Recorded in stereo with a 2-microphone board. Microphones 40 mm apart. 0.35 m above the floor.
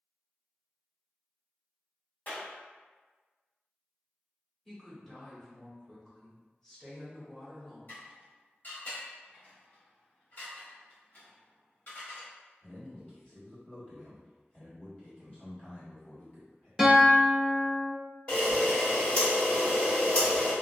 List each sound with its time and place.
2.3 s a clap: 45° left (ahead or behind), 1.4 m
4.7 s a woman speaking: 5° left (ahead or behind), 1.1 m
7.9 s dishes clattering: 50° left (ahead or behind), 1.0 m
12.6 s a man speaking: 30° left (ahead or behind), 1.5 m
16.8 s a guitar: 5° right (ahead or behind), 0.5 m
18.3 s a camera shutter: 30° left (ahead or behind), 1.6 m